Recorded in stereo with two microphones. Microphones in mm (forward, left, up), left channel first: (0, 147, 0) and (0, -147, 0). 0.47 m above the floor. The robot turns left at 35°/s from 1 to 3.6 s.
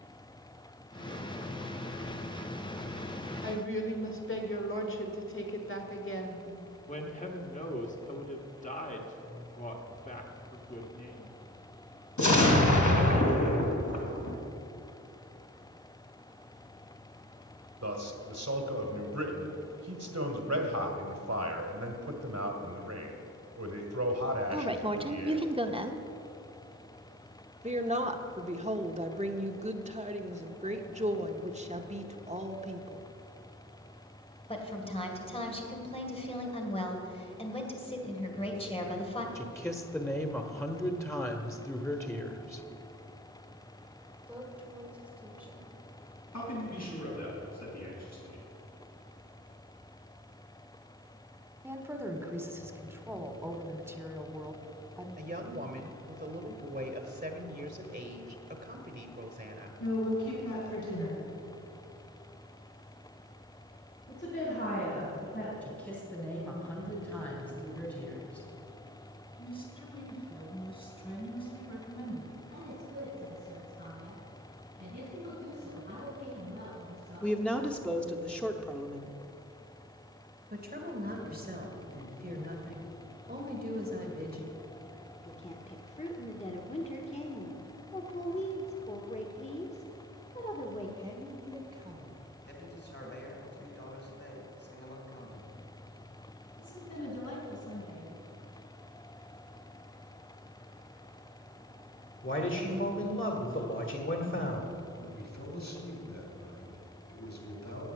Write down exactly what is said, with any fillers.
I really must beg your lordship to take it back again. When heaven knows I would have died to have brought back her good name. Thus, the Sulka of New Britain heat stones red hot in the fire and then put them out in the rain, or they throw hot ashes. All right, Morton, you can go now. Fear not, for behold, I bring you good tidings of great joy, which shall be to all people. But from time to time she complained of feeling unwell, and went to sit in her great chair by the fire. She kissed the name a hundred times through her tears. How can you be sure of that? Said the anxious king. Man further increases his control over the material world. A young woman with a little boy of seven years of age accompanied Rosanna. No, we'll keep that for dinner. It's a bit high up, that to kiss the name a hundred times through her tears. Mister Wingfield must strenuously recommend. And it's good for the service fine. And if you will do so, I will pay him well. We have now disposed of the short parliament. But trouble not yourself, and fear nothing. Only do as I bid you. You can't pick fruit in the dead of winter, can you? Or pull weeds, or rake leaves. What other way can you be a trouble? Deputy Surveyor, three dollars a day, single income. This has been a delightful Sunday. Why did she fall in love with the lodging when found? We fell asleep that night. It was without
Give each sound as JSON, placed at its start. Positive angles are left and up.
{"t": 3.4, "sound": "a woman speaking", "side_deg": 45, "distance_m": 1.6}
{"t": 6.9, "sound": "a man speaking", "side_deg": 25, "distance_m": 1.3}
{"t": 12.2, "sound": "an explosion", "side_deg": 75, "distance_m": 1.8}
{"t": 17.8, "sound": "a man speaking", "side_deg": -60, "distance_m": 1.8}
{"t": 24.5, "sound": "a woman speaking", "side_deg": -20, "distance_m": 0.8}
{"t": 27.6, "sound": "a woman speaking", "side_deg": -25, "distance_m": 0.9}
{"t": 34.5, "sound": "a woman speaking", "side_deg": 20, "distance_m": 2.0}
{"t": 39.4, "sound": "a man speaking", "side_deg": 10, "distance_m": 1.0}
{"t": 44.3, "sound": "a woman speaking", "side_deg": -5, "distance_m": 2.0}
{"t": 46.3, "sound": "a man speaking", "side_deg": 65, "distance_m": 5.0}
{"t": 51.6, "sound": "a woman speaking", "side_deg": -10, "distance_m": 1.1}
{"t": 55.2, "sound": "a woman speaking", "side_deg": -35, "distance_m": 1.1}
{"t": 59.8, "sound": "a woman speaking", "side_deg": 80, "distance_m": 5.5}
{"t": 64.1, "sound": "a woman speaking", "side_deg": 40, "distance_m": 3.0}
{"t": 65.6, "sound": "a man speaking", "side_deg": 5, "distance_m": 3.0}
{"t": 69.4, "sound": "a woman speaking", "side_deg": 20, "distance_m": 3.5}
{"t": 72.5, "sound": "a woman speaking", "side_deg": -40, "distance_m": 5.0}
{"t": 77.2, "sound": "a woman speaking", "side_deg": 5, "distance_m": 0.8}
{"t": 80.5, "sound": "a woman speaking", "side_deg": -30, "distance_m": 2.5}
{"t": 85.2, "sound": "a woman speaking", "side_deg": 20, "distance_m": 1.1}
{"t": 91.0, "sound": "a woman speaking", "side_deg": -15, "distance_m": 1.8}
{"t": 92.5, "sound": "a man speaking", "side_deg": 35, "distance_m": 3.0}
{"t": 96.6, "sound": "a woman speaking", "side_deg": 60, "distance_m": 4.0}
{"t": 102.2, "sound": "a man speaking", "side_deg": 45, "distance_m": 1.8}
{"t": 105.0, "sound": "a man speaking", "side_deg": 70, "distance_m": 3.0}